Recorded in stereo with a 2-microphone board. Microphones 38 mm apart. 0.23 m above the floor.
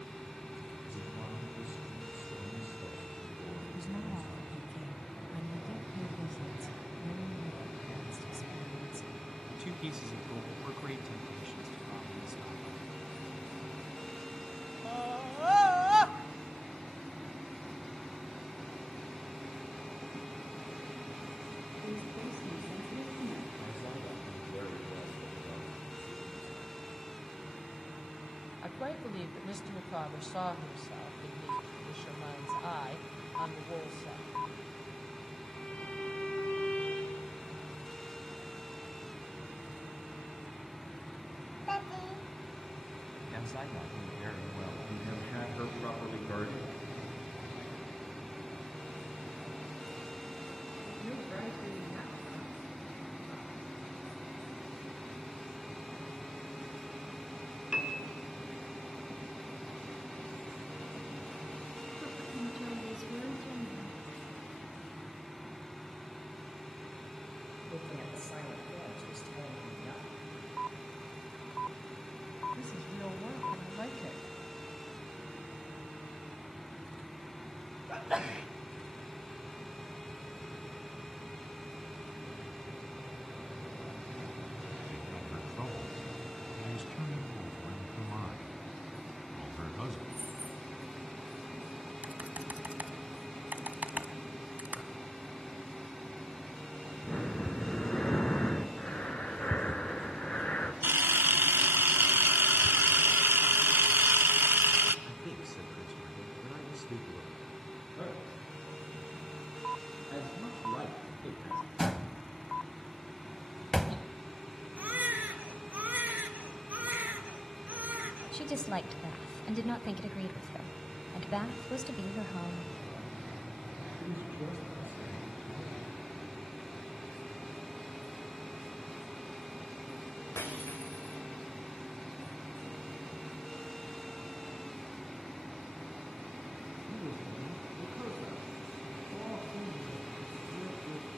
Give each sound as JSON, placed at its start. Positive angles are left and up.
{"t": 0.8, "sound": "a man speaking", "side_deg": -45, "distance_m": 8.0}
{"t": 3.6, "sound": "a woman speaking", "side_deg": 5, "distance_m": 1.3}
{"t": 9.4, "sound": "a man speaking", "side_deg": -20, "distance_m": 1.6}
{"t": 14.8, "sound": "a scream", "side_deg": -15, "distance_m": 1.0}
{"t": 21.8, "sound": "a woman speaking", "side_deg": -55, "distance_m": 6.0}
{"t": 23.6, "sound": "a man speaking", "side_deg": 80, "distance_m": 6.0}
{"t": 28.6, "sound": "a woman speaking", "side_deg": 10, "distance_m": 0.9}
{"t": 35.5, "sound": "a violin", "side_deg": 35, "distance_m": 5.0}
{"t": 41.7, "sound": "a child speaking", "side_deg": 10, "distance_m": 1.3}
{"t": 43.3, "sound": "a man speaking", "side_deg": 15, "distance_m": 1.4}
{"t": 44.9, "sound": "a man speaking", "side_deg": 55, "distance_m": 3.5}
{"t": 50.9, "sound": "a woman speaking", "side_deg": 25, "distance_m": 3.0}
{"t": 57.7, "sound": "a piano", "side_deg": -25, "distance_m": 2.5}
{"t": 62.0, "sound": "a woman speaking", "side_deg": -15, "distance_m": 3.0}
{"t": 67.7, "sound": "a man speaking", "side_deg": 15, "distance_m": 4.5}
{"t": 72.6, "sound": "a woman speaking", "side_deg": 25, "distance_m": 1.5}
{"t": 77.9, "sound": "a sneeze", "side_deg": -25, "distance_m": 1.2}
{"t": 84.9, "sound": "a man speaking", "side_deg": -5, "distance_m": 2.0}
{"t": 90.1, "sound": "keys jangling", "side_deg": -70, "distance_m": 2.5}
{"t": 92.0, "sound": "typing on a keyboard", "side_deg": -45, "distance_m": 1.4}
{"t": 97.0, "sound": "breathing", "side_deg": 40, "distance_m": 1.8}
{"t": 100.8, "sound": "a camera shutter", "side_deg": -70, "distance_m": 0.8}
{"t": 105.0, "sound": "a man speaking", "side_deg": -10, "distance_m": 2.5}
{"t": 108.0, "sound": "a man speaking", "side_deg": 25, "distance_m": 3.5}
{"t": 111.8, "sound": "a door slam", "side_deg": 10, "distance_m": 0.6}
{"t": 114.8, "sound": "a baby crying", "side_deg": -45, "distance_m": 1.8}
{"t": 118.3, "sound": "a woman speaking", "side_deg": 20, "distance_m": 1.0}
{"t": 124.0, "sound": "a man speaking", "side_deg": -55, "distance_m": 5.5}
{"t": 130.3, "sound": "breaking glass", "side_deg": 80, "distance_m": 4.5}
{"t": 136.9, "sound": "a man speaking", "side_deg": -50, "distance_m": 2.5}